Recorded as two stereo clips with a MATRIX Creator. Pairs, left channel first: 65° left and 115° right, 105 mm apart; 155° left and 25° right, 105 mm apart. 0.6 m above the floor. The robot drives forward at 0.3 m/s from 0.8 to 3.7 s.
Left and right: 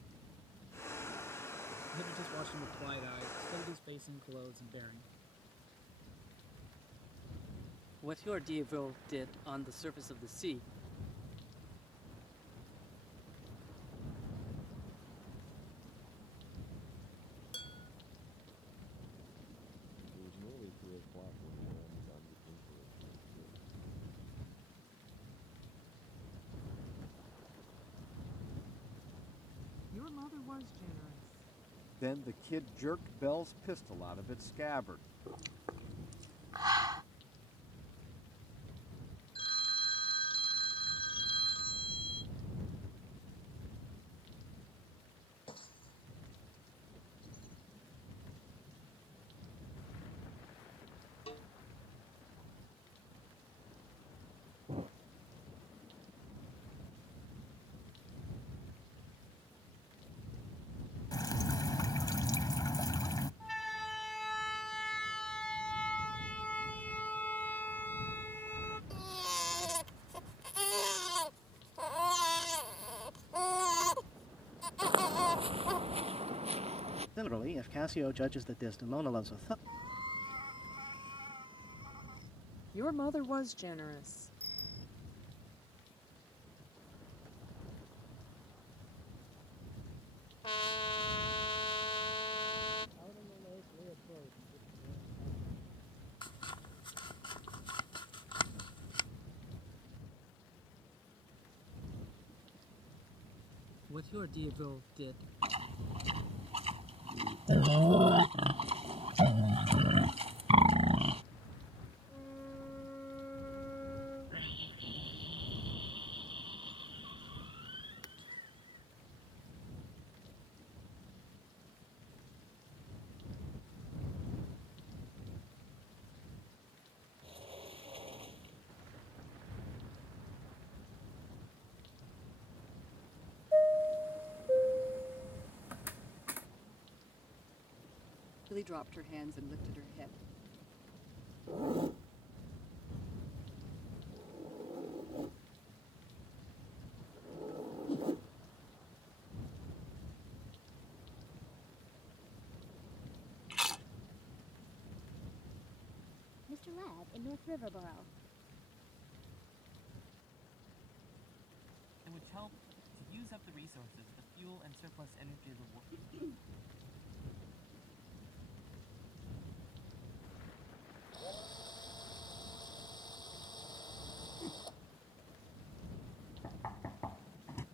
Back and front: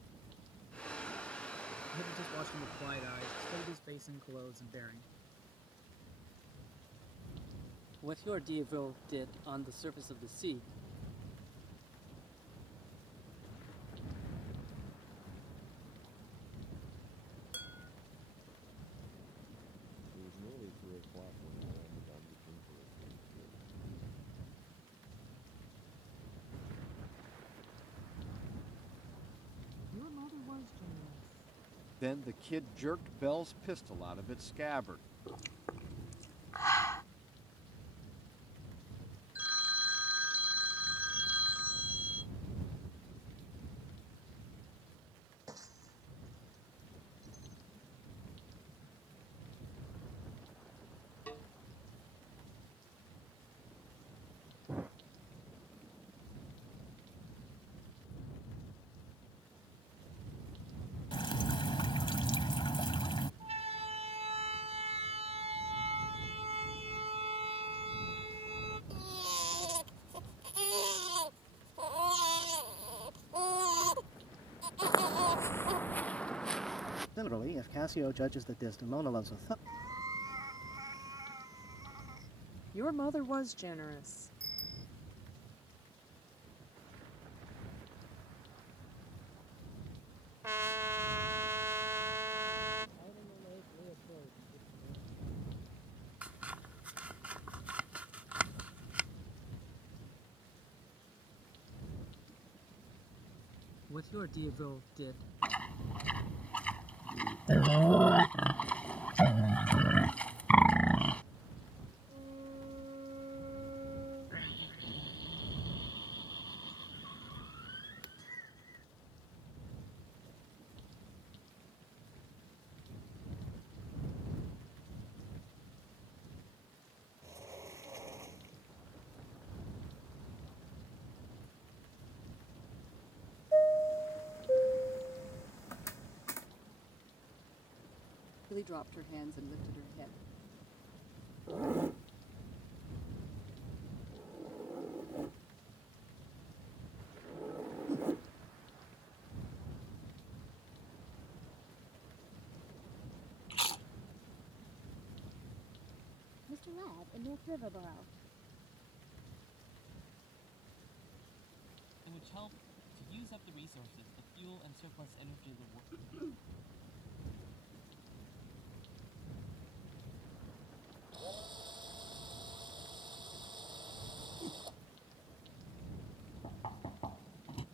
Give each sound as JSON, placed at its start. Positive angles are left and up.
{"t": 1.9, "sound": "a man speaking", "azimuth_deg": -75}
{"t": 8.0, "sound": "a man speaking", "azimuth_deg": -30}
{"t": 17.5, "sound": "dishes clattering", "azimuth_deg": 50}
{"t": 20.1, "sound": "a man speaking", "azimuth_deg": 30}
{"t": 29.9, "sound": "a woman speaking", "azimuth_deg": -20}
{"t": 32.0, "sound": "a man speaking", "azimuth_deg": 60}
{"t": 35.3, "sound": "a pop", "azimuth_deg": -150}
{"t": 39.4, "sound": "a phone ringing", "azimuth_deg": 50}
{"t": 45.5, "sound": "breaking glass", "azimuth_deg": 35}
{"t": 51.3, "sound": "a cowbell", "azimuth_deg": 85}
{"t": 54.7, "sound": "a thud", "azimuth_deg": -95}
{"t": 61.1, "sound": "dripping", "azimuth_deg": 120}
{"t": 63.4, "sound": "a siren", "azimuth_deg": -25}
{"t": 68.9, "sound": "a baby crying", "azimuth_deg": -20}
{"t": 74.8, "sound": "footsteps", "azimuth_deg": -150}
{"t": 77.2, "sound": "a man speaking", "azimuth_deg": 145}
{"t": 79.7, "sound": "a cat meowing", "azimuth_deg": -75}
{"t": 82.7, "sound": "a woman speaking", "azimuth_deg": 110}
{"t": 84.4, "sound": "a bicycle bell", "azimuth_deg": 40}
{"t": 90.4, "sound": "a trumpet", "azimuth_deg": 40}
{"t": 93.0, "sound": "a man speaking", "azimuth_deg": 140}
{"t": 96.2, "sound": "scissors", "azimuth_deg": 50}
{"t": 103.9, "sound": "a man speaking", "azimuth_deg": -150}
{"t": 105.4, "sound": "chewing", "azimuth_deg": -125}
{"t": 112.1, "sound": "a flute", "azimuth_deg": -5}
{"t": 114.3, "sound": "a scream", "azimuth_deg": -150}
{"t": 118.0, "sound": "breaking glass", "azimuth_deg": 20}
{"t": 127.2, "sound": "a sliding door", "azimuth_deg": -85}
{"t": 133.5, "sound": "a chime", "azimuth_deg": -165}
{"t": 138.5, "sound": "a woman speaking", "azimuth_deg": 165}
{"t": 141.5, "sound": "a zipper", "azimuth_deg": -90}
{"t": 147.9, "sound": "a whoosh", "azimuth_deg": 45}
{"t": 153.5, "sound": "chewing", "azimuth_deg": 165}
{"t": 156.5, "sound": "a woman speaking", "azimuth_deg": -10}
{"t": 162.1, "sound": "a man speaking", "azimuth_deg": 180}
{"t": 165.9, "sound": "throat clearing", "azimuth_deg": -125}
{"t": 171.1, "sound": "a drill", "azimuth_deg": 20}
{"t": 174.4, "sound": "a whoosh", "azimuth_deg": 0}
{"t": 176.4, "sound": "knocking", "azimuth_deg": 135}